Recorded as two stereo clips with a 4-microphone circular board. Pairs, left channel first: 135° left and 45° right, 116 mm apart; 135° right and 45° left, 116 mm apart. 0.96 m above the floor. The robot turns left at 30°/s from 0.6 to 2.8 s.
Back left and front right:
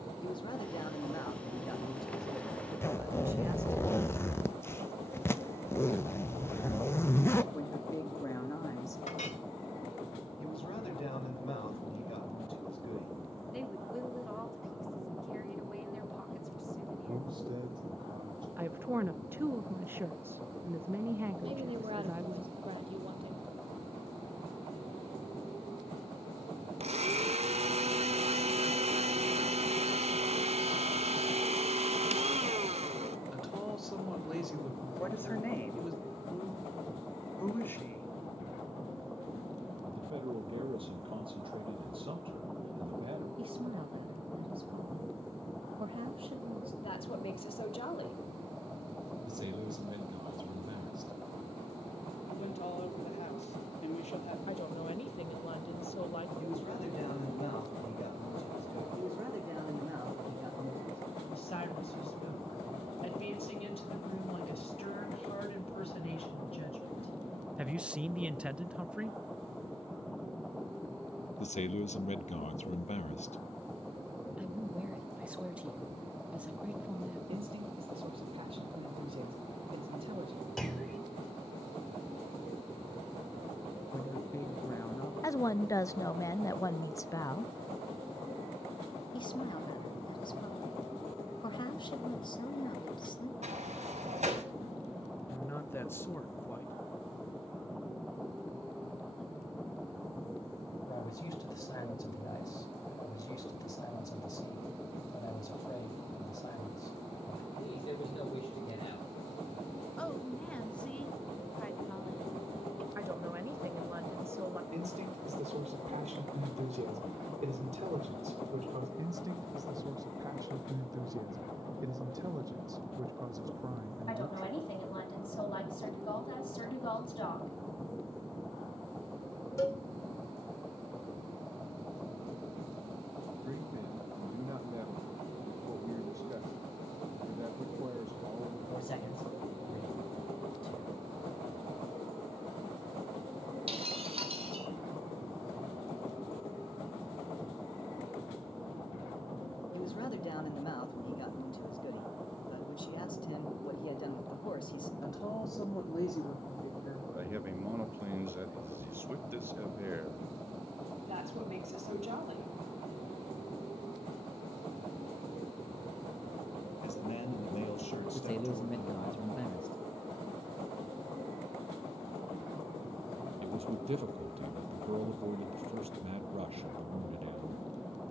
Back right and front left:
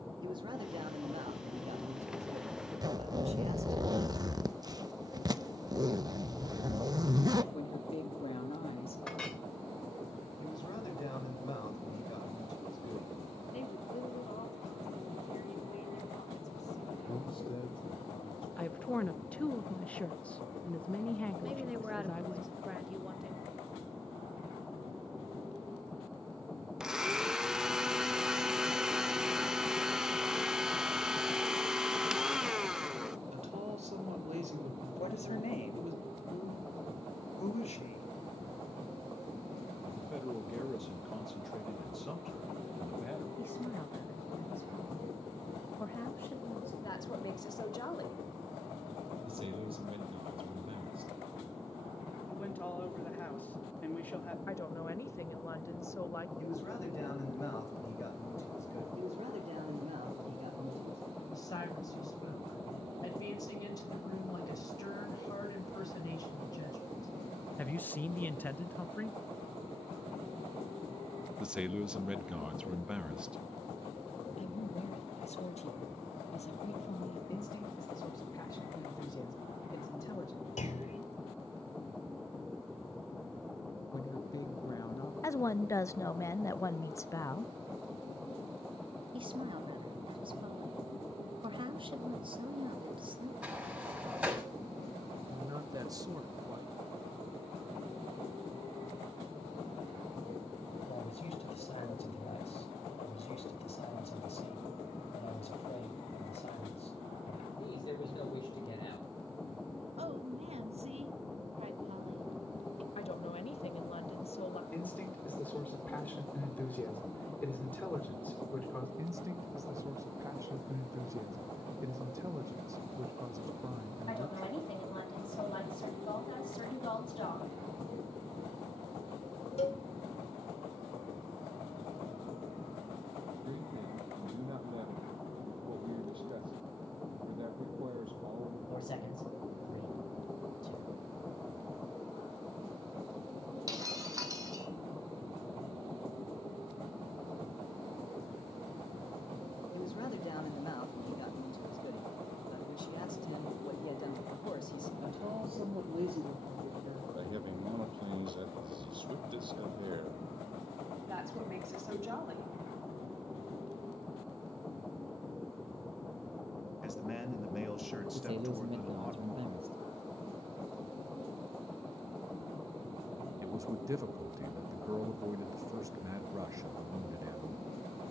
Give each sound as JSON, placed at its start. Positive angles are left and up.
{"t": 0.2, "sound": "a man speaking", "azimuth_deg": 90, "distance_m": 1.7}
{"t": 2.8, "sound": "a zipper", "azimuth_deg": 80, "distance_m": 0.7}
{"t": 7.5, "sound": "a woman speaking", "azimuth_deg": -165, "distance_m": 2.0}
{"t": 9.1, "sound": "a clink", "azimuth_deg": 140, "distance_m": 2.5}
{"t": 10.4, "sound": "a man speaking", "azimuth_deg": 170, "distance_m": 4.5}
{"t": 13.5, "sound": "a woman speaking", "azimuth_deg": -135, "distance_m": 1.9}
{"t": 17.1, "sound": "a man speaking", "azimuth_deg": -90, "distance_m": 1.6}
{"t": 18.6, "sound": "a woman speaking", "azimuth_deg": -75, "distance_m": 0.5}
{"t": 21.4, "sound": "a woman speaking", "azimuth_deg": -40, "distance_m": 0.7}
{"t": 26.8, "sound": "a blender", "azimuth_deg": -40, "distance_m": 0.7}
{"t": 33.3, "sound": "a woman speaking", "azimuth_deg": 45, "distance_m": 3.0}
{"t": 34.9, "sound": "a woman speaking", "azimuth_deg": -155, "distance_m": 2.0}
{"t": 39.9, "sound": "a man speaking", "azimuth_deg": -45, "distance_m": 1.2}
{"t": 43.4, "sound": "a woman speaking", "azimuth_deg": -70, "distance_m": 1.0}
{"t": 46.8, "sound": "a woman speaking", "azimuth_deg": 170, "distance_m": 2.0}
{"t": 49.2, "sound": "a man speaking", "azimuth_deg": 5, "distance_m": 3.5}
{"t": 52.3, "sound": "a man speaking", "azimuth_deg": 150, "distance_m": 2.0}
{"t": 54.5, "sound": "a woman speaking", "azimuth_deg": 160, "distance_m": 0.6}
{"t": 56.4, "sound": "a man speaking", "azimuth_deg": 160, "distance_m": 6.5}
{"t": 59.0, "sound": "a man speaking", "azimuth_deg": 25, "distance_m": 2.5}
{"t": 61.2, "sound": "a woman speaking", "azimuth_deg": 170, "distance_m": 5.5}
{"t": 67.6, "sound": "a man speaking", "azimuth_deg": -105, "distance_m": 0.5}
{"t": 71.4, "sound": "a man speaking", "azimuth_deg": 125, "distance_m": 0.8}
{"t": 74.4, "sound": "a woman speaking", "azimuth_deg": -125, "distance_m": 1.6}
{"t": 77.3, "sound": "a man speaking", "azimuth_deg": -75, "distance_m": 2.0}
{"t": 80.6, "sound": "a clunk", "azimuth_deg": -140, "distance_m": 3.0}
{"t": 83.9, "sound": "a woman speaking", "azimuth_deg": -170, "distance_m": 0.5}
{"t": 85.2, "sound": "a woman speaking", "azimuth_deg": 180, "distance_m": 0.6}
{"t": 89.1, "sound": "a woman speaking", "azimuth_deg": 90, "distance_m": 1.4}
{"t": 93.4, "sound": "a sliding door", "azimuth_deg": -30, "distance_m": 5.5}
{"t": 95.3, "sound": "a man speaking", "azimuth_deg": 80, "distance_m": 1.0}
{"t": 100.9, "sound": "a man speaking", "azimuth_deg": -165, "distance_m": 5.5}
{"t": 107.5, "sound": "a man speaking", "azimuth_deg": 175, "distance_m": 4.0}
{"t": 110.0, "sound": "a woman speaking", "azimuth_deg": 55, "distance_m": 1.0}
{"t": 113.0, "sound": "a woman speaking", "azimuth_deg": -110, "distance_m": 1.2}
{"t": 114.7, "sound": "a man speaking", "azimuth_deg": -60, "distance_m": 3.0}
{"t": 119.0, "sound": "a man speaking", "azimuth_deg": -5, "distance_m": 0.5}
{"t": 124.1, "sound": "a woman speaking", "azimuth_deg": 180, "distance_m": 7.0}
{"t": 129.6, "sound": "a cowbell", "azimuth_deg": -160, "distance_m": 3.5}
{"t": 133.4, "sound": "a man speaking", "azimuth_deg": 10, "distance_m": 0.9}
{"t": 138.7, "sound": "a man speaking", "azimuth_deg": 175, "distance_m": 4.5}
{"t": 143.7, "sound": "breaking glass", "azimuth_deg": -15, "distance_m": 3.0}
{"t": 149.7, "sound": "a man speaking", "azimuth_deg": 180, "distance_m": 1.5}
{"t": 155.0, "sound": "a woman speaking", "azimuth_deg": 80, "distance_m": 2.5}
{"t": 157.1, "sound": "a man speaking", "azimuth_deg": 20, "distance_m": 0.9}
{"t": 161.1, "sound": "a woman speaking", "azimuth_deg": -25, "distance_m": 5.5}
{"t": 166.8, "sound": "a man speaking", "azimuth_deg": 135, "distance_m": 1.9}
{"t": 168.1, "sound": "a man speaking", "azimuth_deg": 60, "distance_m": 0.5}
{"t": 173.4, "sound": "a man speaking", "azimuth_deg": -15, "distance_m": 0.7}